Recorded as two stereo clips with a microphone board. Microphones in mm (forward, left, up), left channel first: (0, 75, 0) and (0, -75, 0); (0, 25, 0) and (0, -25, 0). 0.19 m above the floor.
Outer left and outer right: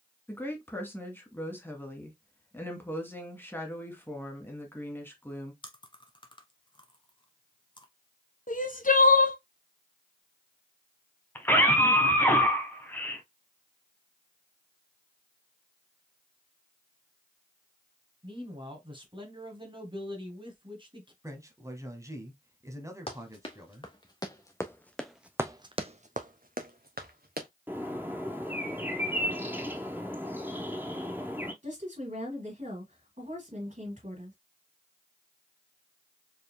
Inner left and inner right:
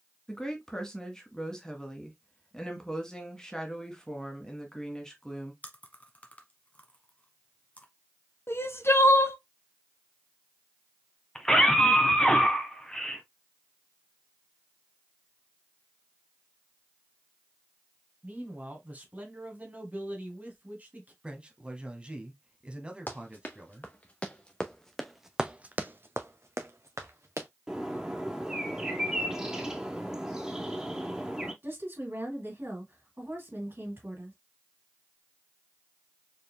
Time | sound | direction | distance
0.3 | a woman speaking | 15° left (ahead or behind) | 1.5 m
5.6 | chewing | 35° left (ahead or behind) | 1.0 m
8.5 | crying | 65° left (ahead or behind) | 0.7 m
11.3 | a scream | 15° left (ahead or behind) | 1.0 m
18.2 | a man speaking | 35° right (ahead or behind) | 1.4 m
21.2 | a man speaking | 20° right (ahead or behind) | 1.0 m
23.1 | running footsteps | 40° left (ahead or behind) | 1.7 m
27.7 | a bird | 10° right (ahead or behind) | 1.3 m
31.6 | a woman speaking | 50° right (ahead or behind) | 2.5 m